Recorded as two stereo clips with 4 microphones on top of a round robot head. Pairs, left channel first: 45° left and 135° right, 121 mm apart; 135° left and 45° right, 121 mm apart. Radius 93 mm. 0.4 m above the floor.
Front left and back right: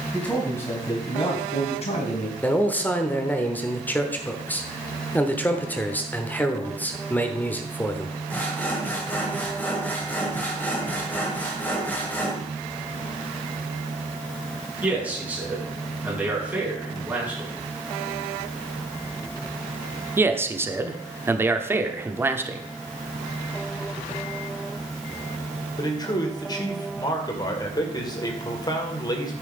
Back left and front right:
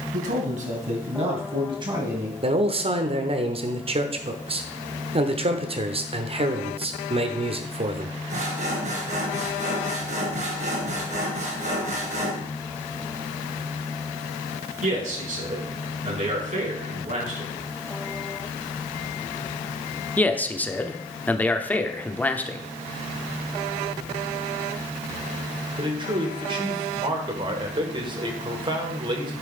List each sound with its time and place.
0.1 s a man speaking: 35° right, 3 m; by 2.3 s 25° left, 2.5 m
2.4 s a man speaking: 30° right, 1.1 m
8.3 s sawing: 30° right, 2.5 m
14.8 s a man speaking: 60° right, 4.5 m
20.2 s a man speaking: 170° right, 1.2 m
25.8 s a man speaking: 5° right, 2 m